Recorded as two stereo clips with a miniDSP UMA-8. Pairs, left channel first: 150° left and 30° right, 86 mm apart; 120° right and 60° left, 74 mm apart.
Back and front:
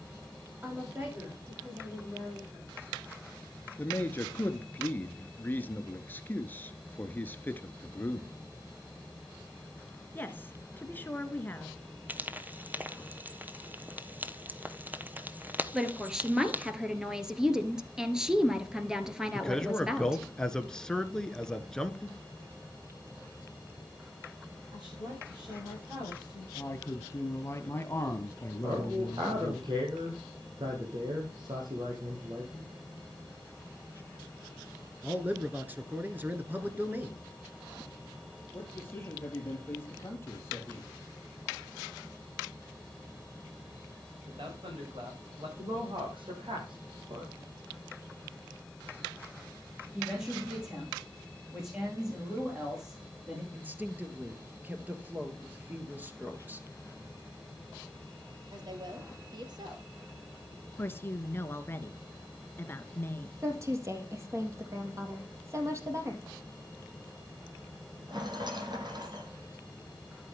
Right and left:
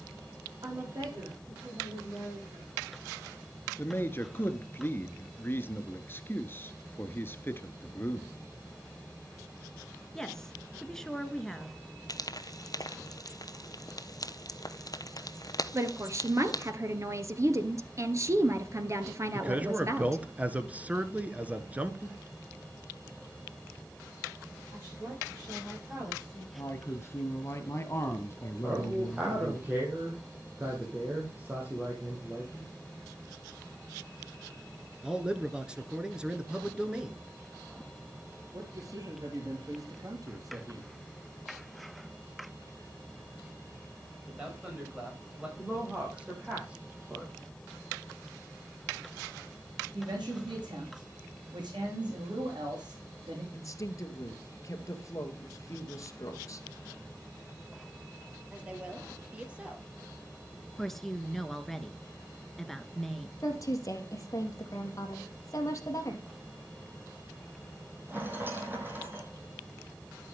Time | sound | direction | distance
0.6 | a woman speaking | 35° left | 7.5 m
3.8 | a man speaking | 155° right | 1.3 m
10.2 | a woman speaking | 165° left | 1.3 m
12.1 | frying | 95° right | 0.7 m
15.7 | a woman speaking | 50° left | 1.6 m
19.3 | a man speaking | 80° left | 1.1 m
24.7 | a woman speaking | straight ahead | 9 m
26.6 | a man speaking | 160° right | 1.7 m
28.6 | a man speaking | 5° right | 3.5 m
35.0 | a man speaking | straight ahead | 1.3 m
38.5 | a man speaking | 90° left | 3.5 m
44.3 | a man speaking | 15° right | 9 m
45.6 | a woman speaking | 15° right | 5.5 m
49.9 | a man speaking | 45° left | 6 m
53.5 | a woman speaking | 95° right | 1.6 m
58.5 | a woman speaking | 10° right | 2.5 m
60.8 | a woman speaking | 155° left | 1.1 m
63.4 | a woman speaking | 80° right | 3 m
68.1 | a rattle | straight ahead | 3 m